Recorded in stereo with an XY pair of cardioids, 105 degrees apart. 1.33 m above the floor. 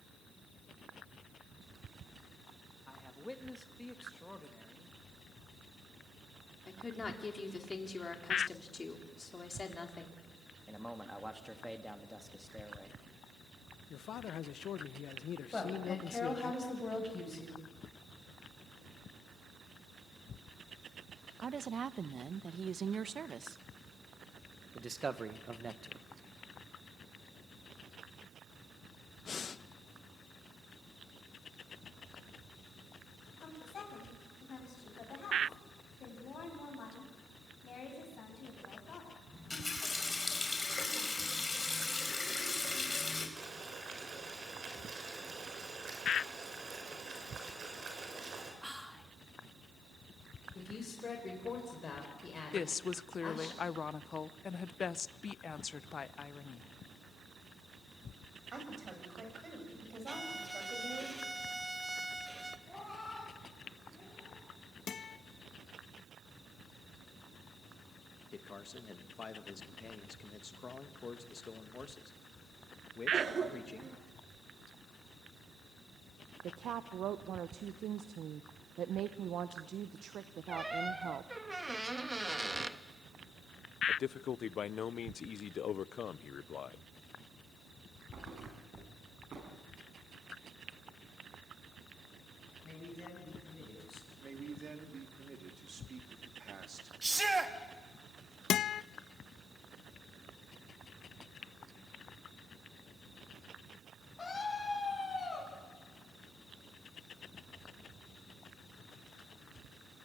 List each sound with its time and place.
2.9 s a man speaking: 15° left, 2.5 m
6.7 s a woman speaking: 30° left, 4 m
10.7 s a man speaking: straight ahead, 2.5 m
13.9 s a man speaking: 65° left, 0.7 m
15.5 s a woman speaking: 25° left, 8.5 m
21.4 s a woman speaking: 45° right, 0.9 m
24.8 s a man speaking: 30° right, 1.2 m
29.2 s breathing: 45° left, 0.8 m
33.4 s a woman speaking: 50° left, 8.5 m
39.3 s a running tap: 20° left, 5.5 m
43.4 s boiling: 40° right, 7 m
48.6 s whispering: straight ahead, 2.5 m
50.5 s a woman speaking: 40° left, 4.5 m
52.5 s a woman speaking: 40° left, 0.7 m
58.5 s a woman speaking: 35° right, 9 m
60.1 s a violin: 10° right, 1.5 m
62.7 s a cat meowing: 10° left, 6.5 m
64.9 s a guitar: 55° left, 1.5 m
68.3 s a man speaking: 35° left, 2 m
73.1 s a cough: 45° right, 2.5 m
76.4 s a woman speaking: 65° right, 1.0 m
80.5 s a squeak: 10° right, 1.5 m
83.9 s a man speaking: 55° left, 0.5 m
88.1 s a thud: 50° right, 5.5 m
92.6 s a man speaking: 40° left, 9 m
94.2 s a man speaking: 40° right, 3 m
97.0 s a shout: 15° right, 3 m
98.5 s a guitar: 65° left, 0.5 m
104.2 s a scream: 30° left, 8 m